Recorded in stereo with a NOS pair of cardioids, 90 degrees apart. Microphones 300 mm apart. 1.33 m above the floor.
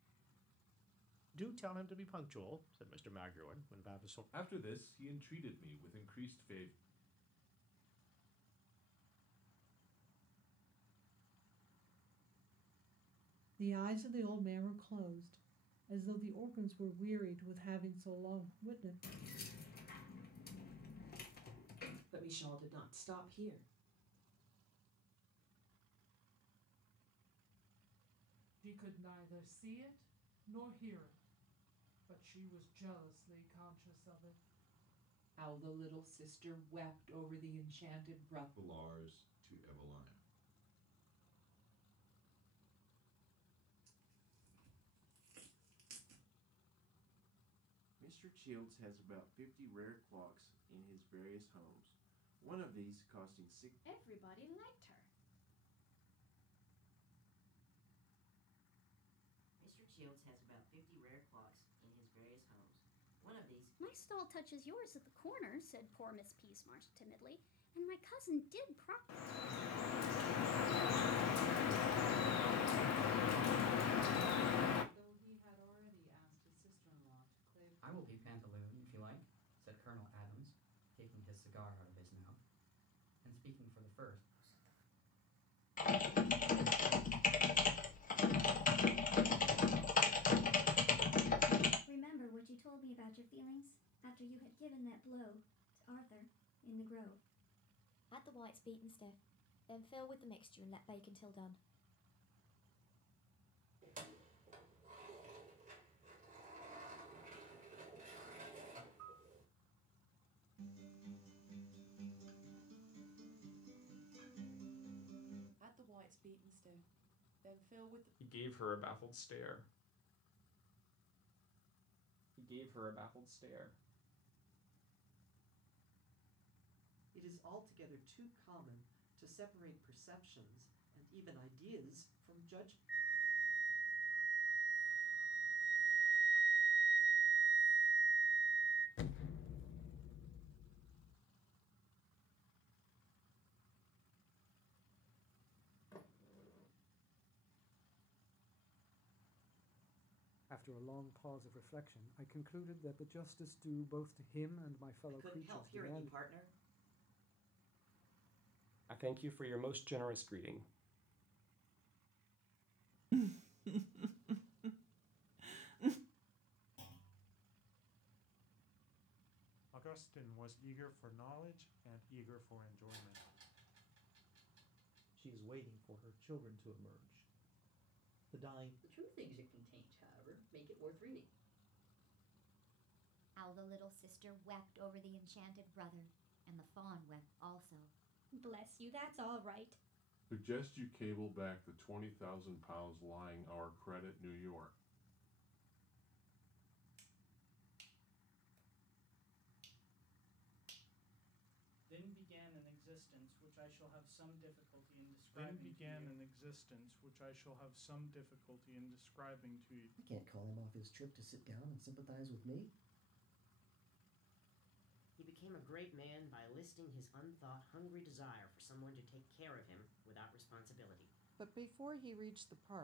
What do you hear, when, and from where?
1.3 s a man speaking: straight ahead, 0.7 m
4.3 s a man speaking: 5° left, 1.2 m
13.6 s a woman speaking: 30° right, 0.9 m
19.0 s keys jangling: 35° left, 1.1 m
22.1 s a woman speaking: 65° right, 1.9 m
28.6 s a woman speaking: 40° right, 1.8 m
35.4 s a woman speaking: 35° right, 1.4 m
38.5 s a man speaking: 55° right, 2 m
43.9 s tearing paper: 65° right, 1.7 m
48.0 s a man speaking: 60° right, 1.4 m
53.9 s a woman speaking: 40° left, 1.2 m
59.6 s a man speaking: 65° right, 2.5 m
63.8 s a woman speaking: 30° left, 0.6 m
69.1 s dripping: 65° left, 0.9 m
74.9 s a woman speaking: 50° right, 1.9 m
77.8 s a man speaking: 55° right, 2 m
84.3 s whispering: 55° right, 0.9 m
85.8 s typing on a keyboard: 30° left, 0.8 m
91.9 s a woman speaking: 30° left, 1.2 m
98.1 s a woman speaking: 20° left, 0.9 m
103.8 s keys jangling: 30° right, 1.6 m
109.0 s a piano: 55° right, 2.5 m
110.6 s a guitar: 55° right, 2.5 m
115.6 s a woman speaking: 30° right, 1.3 m
118.2 s a man speaking: 55° left, 1.2 m
122.4 s a man speaking: 20° right, 0.9 m
127.1 s a man speaking: 50° right, 1.7 m
132.9 s a flute: 5° right, 0.5 m
139.0 s an explosion: 45° left, 0.5 m
145.9 s a sliding door: 10° left, 1.6 m
150.5 s a man speaking: 10° left, 0.5 m
155.1 s a man speaking: 60° right, 2.0 m
158.9 s a man speaking: 5° right, 0.8 m
163.1 s a giggle: 25° right, 0.6 m
166.8 s a clunk: 40° left, 1.6 m
169.7 s a man speaking: 70° left, 0.8 m
172.9 s a rattle: 55° right, 2 m
175.2 s a man speaking: 20° right, 0.7 m
178.8 s a man speaking: 60° right, 2.0 m
183.4 s a woman speaking: 55° right, 0.9 m
188.3 s a woman speaking: 25° right, 1.0 m
190.3 s a man speaking: 10° left, 1.0 m
197.0 s a finger snap: 35° right, 1.5 m
201.9 s a man speaking: 70° right, 2.0 m
205.3 s a man speaking: straight ahead, 1.1 m
210.0 s a man speaking: 35° right, 1.3 m
215.2 s a man speaking: 50° left, 1.2 m
221.4 s a woman speaking: 20° right, 0.5 m